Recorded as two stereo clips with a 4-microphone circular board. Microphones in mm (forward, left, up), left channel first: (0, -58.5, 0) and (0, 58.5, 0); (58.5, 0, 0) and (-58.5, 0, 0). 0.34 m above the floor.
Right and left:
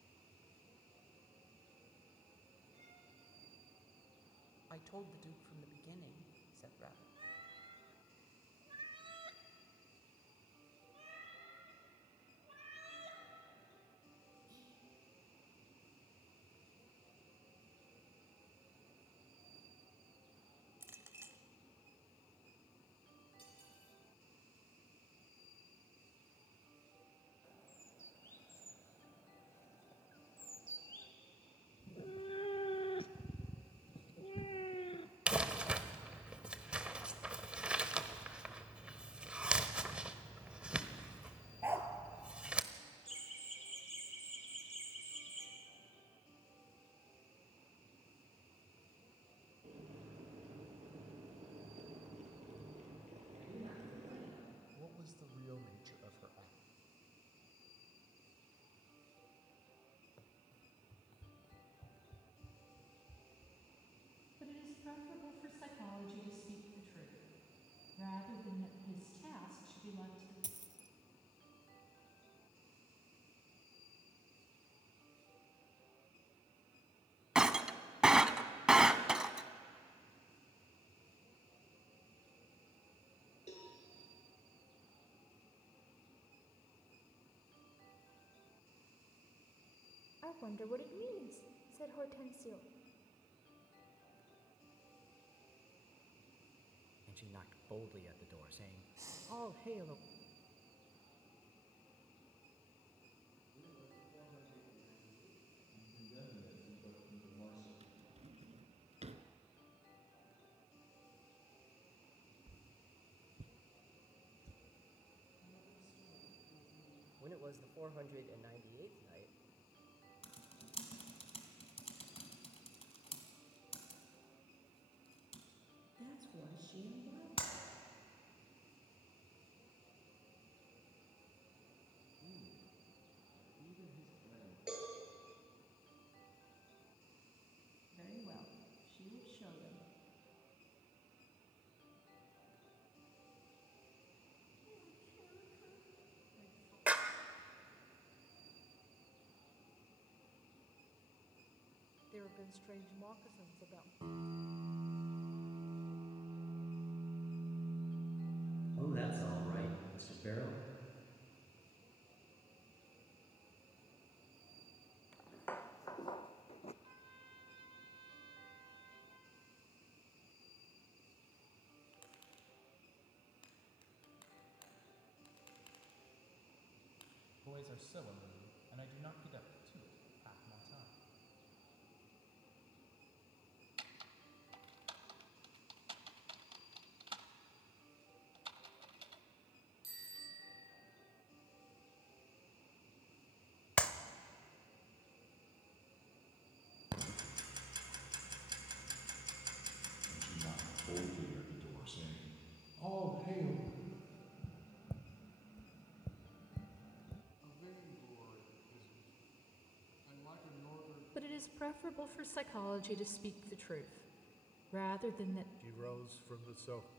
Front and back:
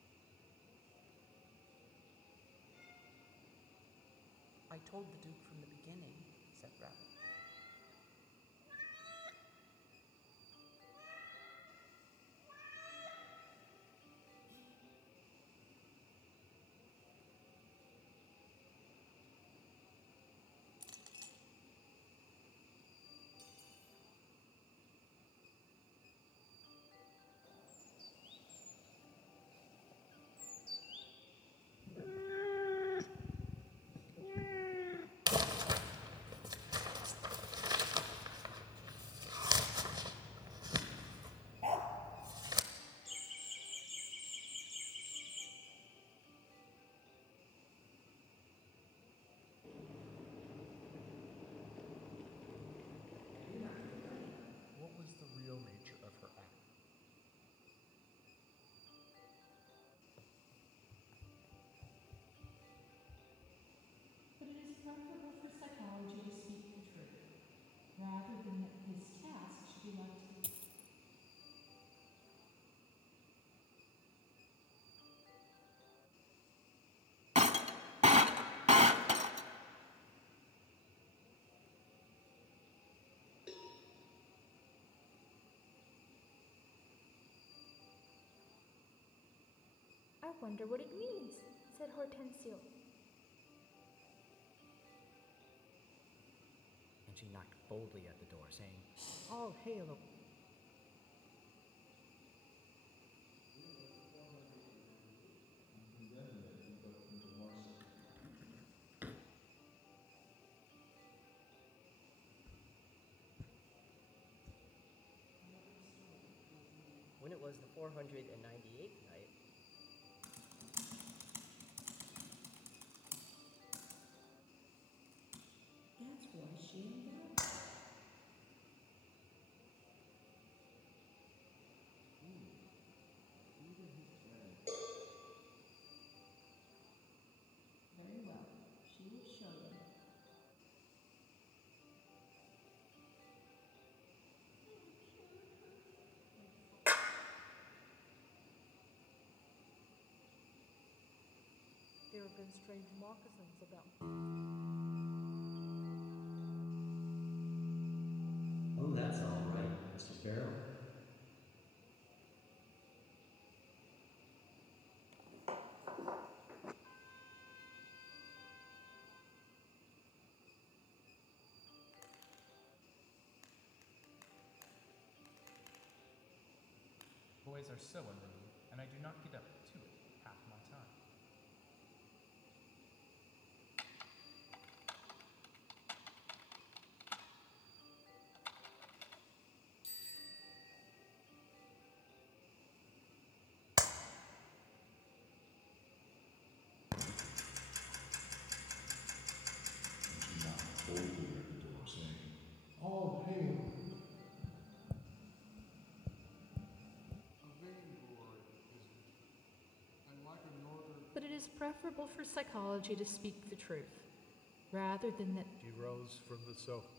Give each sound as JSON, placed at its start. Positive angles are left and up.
{"t": 2.7, "sound": "a violin", "azimuth_deg": 95, "distance_m": 5.0}
{"t": 4.7, "sound": "a woman speaking", "azimuth_deg": -135, "distance_m": 1.3}
{"t": 7.2, "sound": "a cat meowing", "azimuth_deg": 135, "distance_m": 0.9}
{"t": 10.9, "sound": "a cat meowing", "azimuth_deg": 115, "distance_m": 3.5}
{"t": 14.5, "sound": "whispering", "azimuth_deg": 125, "distance_m": 1.7}
{"t": 20.8, "sound": "a clink", "azimuth_deg": 150, "distance_m": 0.9}
{"t": 23.4, "sound": "cutlery clinking", "azimuth_deg": -130, "distance_m": 8.0}
{"t": 27.4, "sound": "a bird", "azimuth_deg": -25, "distance_m": 1.3}
{"t": 31.8, "sound": "a cat meowing", "azimuth_deg": -55, "distance_m": 0.7}
{"t": 35.3, "sound": "crumpling", "azimuth_deg": 165, "distance_m": 1.1}
{"t": 41.6, "sound": "a dog barking", "azimuth_deg": 160, "distance_m": 1.8}
{"t": 43.0, "sound": "laughter", "azimuth_deg": -90, "distance_m": 4.0}
{"t": 49.6, "sound": "boiling", "azimuth_deg": 85, "distance_m": 4.0}
{"t": 53.3, "sound": "a man speaking", "azimuth_deg": 75, "distance_m": 10.0}
{"t": 54.8, "sound": "a man speaking", "azimuth_deg": 110, "distance_m": 1.5}
{"t": 60.2, "sound": "running footsteps", "azimuth_deg": -35, "distance_m": 1.4}
{"t": 64.4, "sound": "a woman speaking", "azimuth_deg": -170, "distance_m": 3.0}
{"t": 70.4, "sound": "a dropped coin", "azimuth_deg": 140, "distance_m": 0.9}
{"t": 77.3, "sound": "breaking glass", "azimuth_deg": 175, "distance_m": 0.8}
{"t": 83.5, "sound": "a cowbell", "azimuth_deg": -100, "distance_m": 5.0}
{"t": 90.2, "sound": "a woman speaking", "azimuth_deg": -65, "distance_m": 1.0}
{"t": 97.1, "sound": "a man speaking", "azimuth_deg": 130, "distance_m": 0.9}
{"t": 99.0, "sound": "breathing", "azimuth_deg": 30, "distance_m": 2.0}
{"t": 103.5, "sound": "a man speaking", "azimuth_deg": -5, "distance_m": 7.0}
{"t": 105.7, "sound": "a man speaking", "azimuth_deg": -35, "distance_m": 8.0}
{"t": 107.8, "sound": "a drawer", "azimuth_deg": 105, "distance_m": 1.0}
{"t": 112.5, "sound": "a whoosh", "azimuth_deg": 115, "distance_m": 0.8}
{"t": 115.4, "sound": "a woman speaking", "azimuth_deg": -100, "distance_m": 9.0}
{"t": 117.2, "sound": "a man speaking", "azimuth_deg": 70, "distance_m": 1.1}
{"t": 120.2, "sound": "typing on a keyboard", "azimuth_deg": -115, "distance_m": 2.5}
{"t": 126.0, "sound": "a woman speaking", "azimuth_deg": 145, "distance_m": 5.0}
{"t": 127.4, "sound": "a clap", "azimuth_deg": -55, "distance_m": 2.5}
{"t": 132.2, "sound": "a man speaking", "azimuth_deg": 145, "distance_m": 3.0}
{"t": 134.7, "sound": "a cowbell", "azimuth_deg": 175, "distance_m": 7.0}
{"t": 137.9, "sound": "a woman speaking", "azimuth_deg": -5, "distance_m": 2.5}
{"t": 144.6, "sound": "a woman speaking", "azimuth_deg": -20, "distance_m": 3.5}
{"t": 146.9, "sound": "a clap", "azimuth_deg": 145, "distance_m": 1.2}
{"t": 152.1, "sound": "a woman speaking", "azimuth_deg": -5, "distance_m": 1.0}
{"t": 154.0, "sound": "a piano", "azimuth_deg": 135, "distance_m": 0.7}
{"t": 158.8, "sound": "a man speaking", "azimuth_deg": -15, "distance_m": 5.0}
{"t": 165.1, "sound": "footsteps", "azimuth_deg": -175, "distance_m": 1.0}
{"t": 166.8, "sound": "a trumpet", "azimuth_deg": 55, "distance_m": 3.5}
{"t": 171.9, "sound": "tapping", "azimuth_deg": -125, "distance_m": 2.5}
{"t": 177.4, "sound": "a man speaking", "azimuth_deg": 95, "distance_m": 1.5}
{"t": 183.8, "sound": "typing on a keyboard", "azimuth_deg": 70, "distance_m": 1.0}
{"t": 189.8, "sound": "a bicycle bell", "azimuth_deg": -30, "distance_m": 7.5}
{"t": 193.8, "sound": "a clap", "azimuth_deg": -160, "distance_m": 0.9}
{"t": 196.9, "sound": "ticking", "azimuth_deg": 130, "distance_m": 2.5}
{"t": 200.1, "sound": "a man speaking", "azimuth_deg": -175, "distance_m": 8.5}
{"t": 203.7, "sound": "tapping", "azimuth_deg": -145, "distance_m": 0.6}
{"t": 207.4, "sound": "a man speaking", "azimuth_deg": -45, "distance_m": 3.0}
{"t": 211.2, "sound": "a woman speaking", "azimuth_deg": -130, "distance_m": 0.8}
{"t": 215.6, "sound": "a man speaking", "azimuth_deg": -60, "distance_m": 0.9}